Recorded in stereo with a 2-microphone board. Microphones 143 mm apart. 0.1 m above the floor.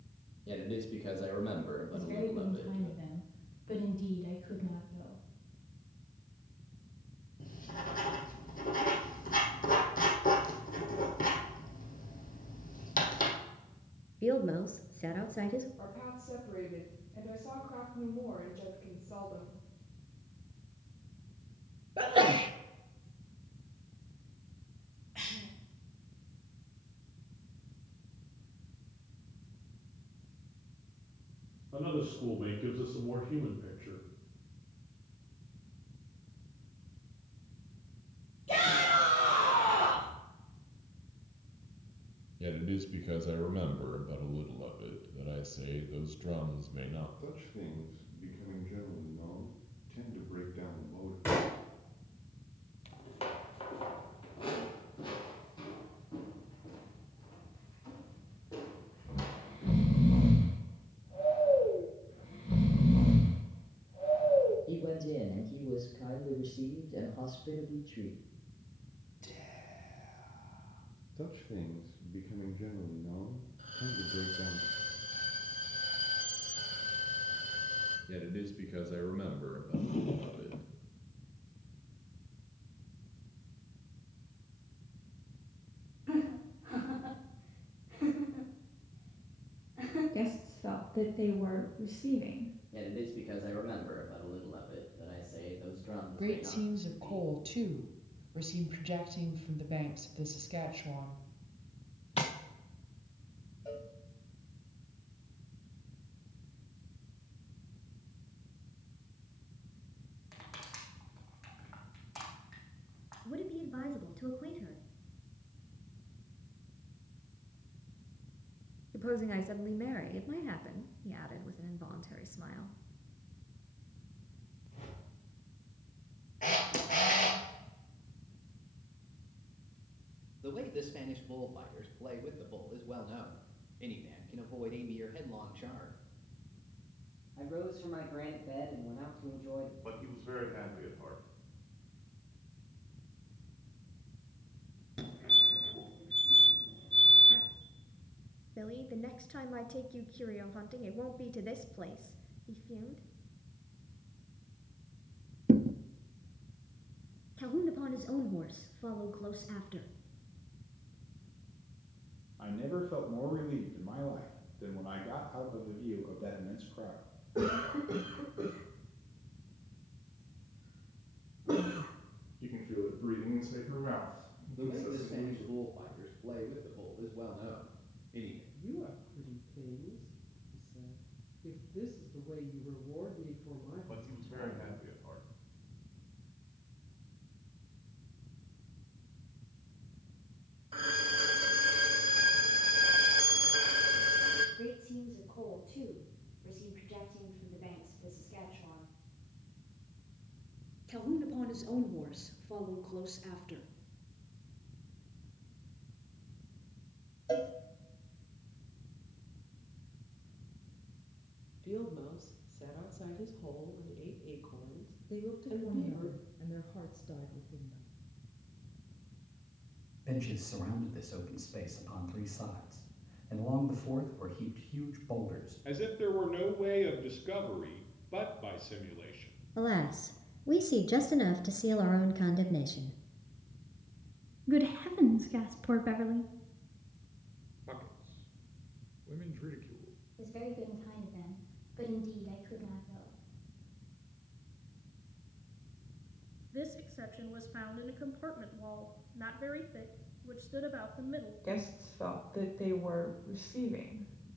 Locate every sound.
0.5 s a man speaking: 45° left (ahead or behind), 4 m
1.9 s a woman speaking: 65° left (ahead or behind), 6 m
7.4 s writing: 75° left (ahead or behind), 2.5 m
14.2 s a woman speaking: 10° left (ahead or behind), 1.5 m
15.8 s a woman speaking: 20° left (ahead or behind), 4 m
22.0 s a sneeze: 35° right (ahead or behind), 1.4 m
25.1 s a cough: centre (ahead or behind), 6.5 m
31.7 s a man speaking: 15° right (ahead or behind), 6 m
38.5 s a shout: 50° left (ahead or behind), 3 m
42.4 s a man speaking: 40° right (ahead or behind), 1.6 m
47.2 s a man speaking: 55° left (ahead or behind), 5 m
51.2 s a gunshot: 15° left (ahead or behind), 3 m
52.9 s footsteps: 45° left (ahead or behind), 2.5 m; by 59.9 s 20° left (ahead or behind), 6.5 m
59.0 s snoring: 50° left (ahead or behind), 2.5 m
64.7 s a man speaking: 30° left (ahead or behind), 3 m
69.2 s whispering: 60° left (ahead or behind), 4.5 m
71.2 s a man speaking: 35° left (ahead or behind), 1.6 m
73.6 s a violin: 60° right (ahead or behind), 1.6 m
78.1 s a man speaking: centre (ahead or behind), 1.9 m
79.7 s a drawer: 55° left (ahead or behind), 0.6 m
86.1 s laughter: 15° right (ahead or behind), 7.5 m
90.1 s a woman speaking: 25° left (ahead or behind), 2 m
92.7 s a man speaking: 40° left (ahead or behind), 6 m
96.2 s a woman speaking: 40° right (ahead or behind), 1.6 m
102.2 s tapping: 45° left (ahead or behind), 2.5 m
103.7 s a cowbell: 25° left (ahead or behind), 7 m
110.3 s crushing: centre (ahead or behind), 4.5 m
113.2 s a woman speaking: 5° left (ahead or behind), 1.3 m
118.9 s a woman speaking: 15° left (ahead or behind), 1.2 m
124.7 s a whoosh: 45° left (ahead or behind), 4.5 m
126.4 s a camera shutter: 65° left (ahead or behind), 3.5 m
130.4 s a man speaking: 10° right (ahead or behind), 3 m
137.4 s a man speaking: 35° left (ahead or behind), 3.5 m
139.8 s a man speaking: 5° left (ahead or behind), 6 m
145.0 s a fire alarm: 5° left (ahead or behind), 2.5 m
148.6 s a woman speaking: 10° left (ahead or behind), 1.2 m
155.5 s a thud: 60° right (ahead or behind), 0.7 m
157.4 s a woman speaking: 10° left (ahead or behind), 1.1 m
162.4 s a man speaking: 5° left (ahead or behind), 2.5 m
167.3 s a cough: 25° right (ahead or behind), 3.5 m
172.4 s a man speaking: 65° left (ahead or behind), 4 m
174.6 s a man speaking: 20° right (ahead or behind), 2.5 m
178.5 s a woman speaking: 10° left (ahead or behind), 4 m
183.9 s a man speaking: 25° left (ahead or behind), 6 m
190.7 s a violin: 40° right (ahead or behind), 1.3 m
194.6 s a woman speaking: 75° left (ahead or behind), 5.5 m
200.9 s a woman speaking: centre (ahead or behind), 1.9 m
207.3 s a cowbell: 30° left (ahead or behind), 1.4 m
211.6 s a woman speaking: 45° left (ahead or behind), 3.5 m
215.1 s a woman speaking: 30° left (ahead or behind), 1.4 m
220.1 s a man speaking: 25° left (ahead or behind), 6.5 m
225.7 s a man speaking: 5° left (ahead or behind), 2 m
229.6 s a woman speaking: 25° left (ahead or behind), 1.2 m
234.5 s a woman speaking: 15° right (ahead or behind), 1.2 m
237.7 s a man speaking: 15° right (ahead or behind), 1.7 m
240.2 s a woman speaking: 20° left (ahead or behind), 6 m
246.5 s a woman speaking: 20° right (ahead or behind), 1.3 m
251.4 s a woman speaking: 15° left (ahead or behind), 3.5 m